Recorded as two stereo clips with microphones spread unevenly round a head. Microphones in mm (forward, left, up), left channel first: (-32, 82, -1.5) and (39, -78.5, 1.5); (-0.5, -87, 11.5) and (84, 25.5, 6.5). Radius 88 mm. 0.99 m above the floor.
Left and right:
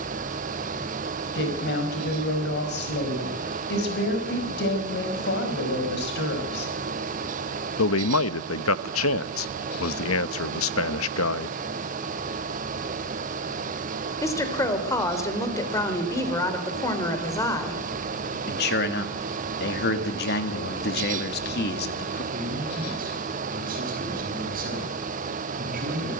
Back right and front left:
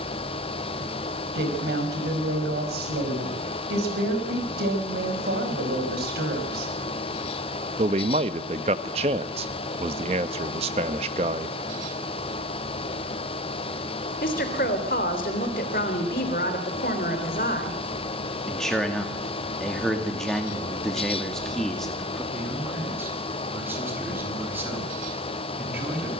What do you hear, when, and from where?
1.4 s a woman speaking: 85° left, 5.5 m
7.8 s a man speaking: 110° left, 0.8 m
14.2 s a woman speaking: 170° right, 3.5 m
18.5 s a man speaking: 145° left, 2 m
22.3 s a man speaking: 20° right, 8 m